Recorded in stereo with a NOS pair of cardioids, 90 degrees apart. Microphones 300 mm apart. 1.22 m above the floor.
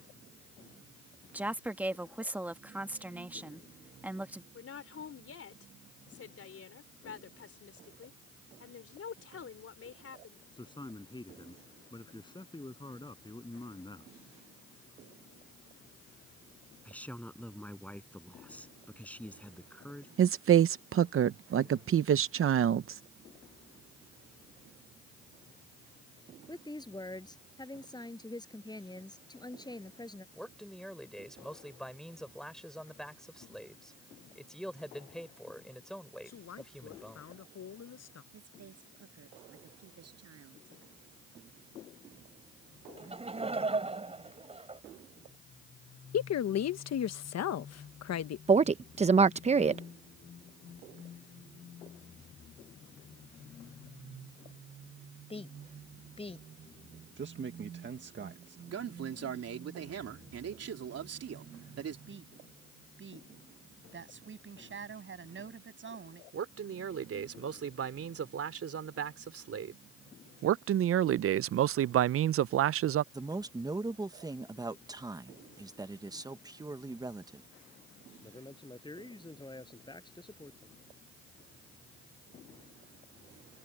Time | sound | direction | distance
1.3 | a woman speaking | 5° right | ?
4.5 | a woman speaking | 50° left | ?
10.5 | a man speaking | 15° left | ?
16.9 | a woman speaking | 5° left | ?
20.2 | a woman speaking | 45° right | ?
26.5 | a woman speaking | 15° left | ?
30.4 | a man speaking | straight ahead | ?
36.2 | a man speaking | 55° left | ?
38.3 | a woman speaking | 55° right | ?
43.0 | laughter | 20° right | ?
46.1 | a woman speaking | 60° left | ?
48.5 | a woman speaking | 20° right | ?
55.3 | a woman speaking | 20° left | ?
57.2 | a man speaking | 40° right | ?
58.7 | a man speaking | 55° right | ?
62.1 | a woman speaking | 40° right | ?
66.3 | a man speaking | 50° right | ?
70.4 | a man speaking | 50° right | ?
73.1 | a man speaking | 15° right | ?
78.2 | a man speaking | 15° left | ?